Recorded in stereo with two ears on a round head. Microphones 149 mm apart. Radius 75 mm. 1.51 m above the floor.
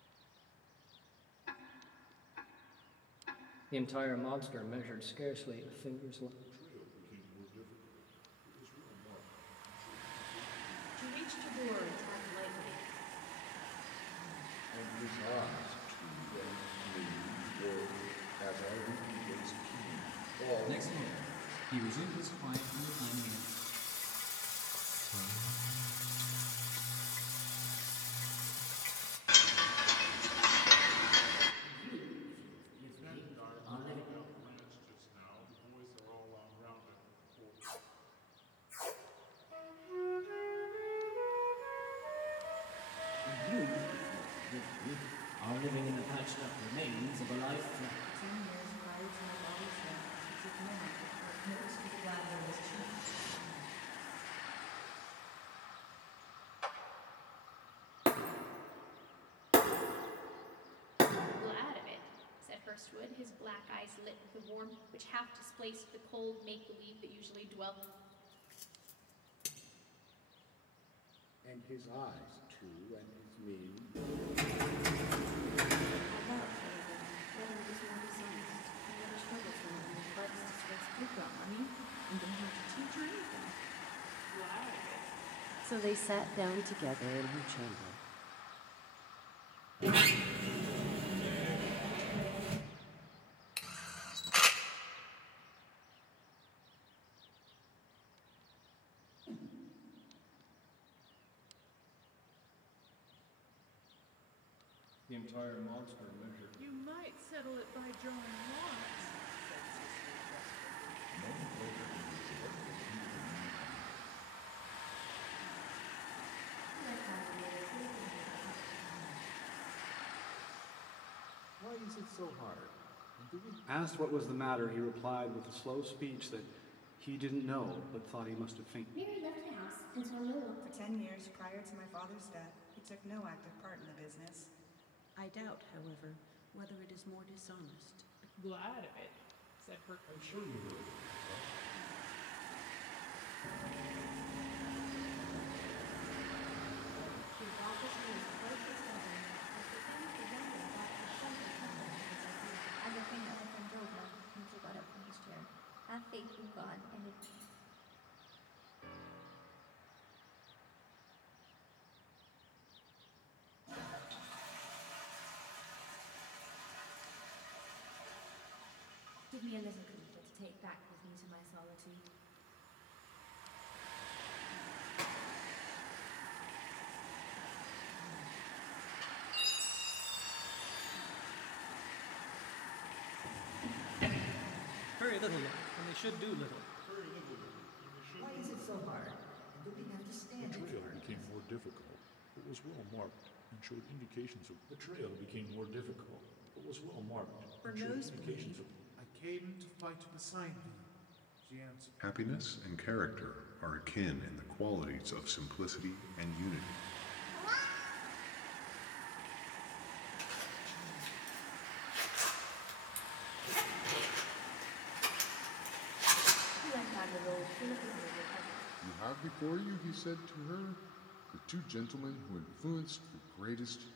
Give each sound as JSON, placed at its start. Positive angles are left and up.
{"t": 1.5, "sound": "ticking", "side_deg": 55, "distance_m": 2.5}
{"t": 3.7, "sound": "a man speaking", "side_deg": 5, "distance_m": 0.9}
{"t": 6.4, "sound": "a man speaking", "side_deg": -85, "distance_m": 5.0}
{"t": 11.0, "sound": "a woman speaking", "side_deg": -80, "distance_m": 2.0}
{"t": 14.7, "sound": "a man speaking", "side_deg": 70, "distance_m": 1.9}
{"t": 20.6, "sound": "a man speaking", "side_deg": -35, "distance_m": 3.0}
{"t": 22.5, "sound": "singing", "side_deg": 20, "distance_m": 0.9}
{"t": 29.3, "sound": "a chime", "side_deg": 20, "distance_m": 0.7}
{"t": 31.6, "sound": "a man speaking", "side_deg": -45, "distance_m": 7.5}
{"t": 33.0, "sound": "a man speaking", "side_deg": -85, "distance_m": 3.0}
{"t": 37.6, "sound": "tape being pulled", "side_deg": 15, "distance_m": 1.0}
{"t": 39.5, "sound": "a flute", "side_deg": -50, "distance_m": 2.5}
{"t": 43.2, "sound": "a man speaking", "side_deg": -20, "distance_m": 2.0}
{"t": 48.0, "sound": "a woman speaking", "side_deg": -85, "distance_m": 5.0}
{"t": 51.4, "sound": "a woman speaking", "side_deg": -50, "distance_m": 4.5}
{"t": 52.9, "sound": "dripping", "side_deg": 25, "distance_m": 1.9}
{"t": 56.6, "sound": "a clap", "side_deg": -5, "distance_m": 3.0}
{"t": 58.1, "sound": "breaking glass", "side_deg": -35, "distance_m": 1.5}
{"t": 61.4, "sound": "a woman speaking", "side_deg": -50, "distance_m": 0.9}
{"t": 67.8, "sound": "scissors", "side_deg": 70, "distance_m": 1.5}
{"t": 71.4, "sound": "a man speaking", "side_deg": 50, "distance_m": 0.9}
{"t": 74.0, "sound": "typing on a keyboard", "side_deg": -55, "distance_m": 2.5}
{"t": 76.1, "sound": "a woman speaking", "side_deg": -35, "distance_m": 4.5}
{"t": 81.0, "sound": "a woman speaking", "side_deg": -65, "distance_m": 1.2}
{"t": 84.3, "sound": "a woman speaking", "side_deg": -25, "distance_m": 4.5}
{"t": 85.6, "sound": "a woman speaking", "side_deg": -15, "distance_m": 0.5}
{"t": 89.8, "sound": "a sliding door", "side_deg": -35, "distance_m": 0.7}
{"t": 93.6, "sound": "a camera shutter", "side_deg": 5, "distance_m": 0.7}
{"t": 99.3, "sound": "a whoosh", "side_deg": -15, "distance_m": 5.0}
{"t": 105.1, "sound": "a man speaking", "side_deg": 45, "distance_m": 2.0}
{"t": 106.6, "sound": "a woman speaking", "side_deg": -70, "distance_m": 0.8}
{"t": 111.1, "sound": "a man speaking", "side_deg": -65, "distance_m": 2.5}
{"t": 116.8, "sound": "a woman speaking", "side_deg": -50, "distance_m": 6.5}
{"t": 121.6, "sound": "a man speaking", "side_deg": 20, "distance_m": 1.1}
{"t": 123.7, "sound": "a man speaking", "side_deg": -5, "distance_m": 0.9}
{"t": 128.9, "sound": "a woman speaking", "side_deg": -45, "distance_m": 5.0}
{"t": 130.6, "sound": "a woman speaking", "side_deg": 0, "distance_m": 2.0}
{"t": 135.2, "sound": "a woman speaking", "side_deg": 65, "distance_m": 0.8}
{"t": 138.4, "sound": "a woman speaking", "side_deg": 35, "distance_m": 0.6}
{"t": 140.1, "sound": "a man speaking", "side_deg": -35, "distance_m": 2.5}
{"t": 143.4, "sound": "running footsteps", "side_deg": -10, "distance_m": 1.6}
{"t": 147.3, "sound": "a woman speaking", "side_deg": -80, "distance_m": 2.5}
{"t": 152.8, "sound": "a woman speaking", "side_deg": -30, "distance_m": 1.2}
{"t": 157.2, "sound": "a clunk", "side_deg": -30, "distance_m": 7.0}
{"t": 158.8, "sound": "a piano", "side_deg": -60, "distance_m": 2.0}
{"t": 163.7, "sound": "a toilet flushing", "side_deg": -50, "distance_m": 2.0}
{"t": 169.3, "sound": "a woman speaking", "side_deg": -65, "distance_m": 1.2}
{"t": 175.0, "sound": "a crack", "side_deg": -80, "distance_m": 4.5}
{"t": 179.3, "sound": "a chime", "side_deg": -80, "distance_m": 6.0}
{"t": 183.2, "sound": "a drawer", "side_deg": -55, "distance_m": 4.0}
{"t": 185.0, "sound": "a man speaking", "side_deg": 65, "distance_m": 0.6}
{"t": 186.9, "sound": "a man speaking", "side_deg": -70, "distance_m": 4.0}
{"t": 188.2, "sound": "a man speaking", "side_deg": -55, "distance_m": 5.0}
{"t": 190.4, "sound": "a man speaking", "side_deg": 60, "distance_m": 0.6}
{"t": 194.7, "sound": "a man speaking", "side_deg": -65, "distance_m": 1.4}
{"t": 197.6, "sound": "a woman speaking", "side_deg": 75, "distance_m": 0.9}
{"t": 199.0, "sound": "a man speaking", "side_deg": -70, "distance_m": 0.9}
{"t": 202.0, "sound": "a man speaking", "side_deg": 70, "distance_m": 0.7}
{"t": 207.3, "sound": "a cat meowing", "side_deg": -25, "distance_m": 0.8}
{"t": 210.2, "sound": "a zipper", "side_deg": -80, "distance_m": 2.5}
{"t": 216.6, "sound": "a woman speaking", "side_deg": 10, "distance_m": 3.5}
{"t": 218.8, "sound": "a man speaking", "side_deg": 25, "distance_m": 0.7}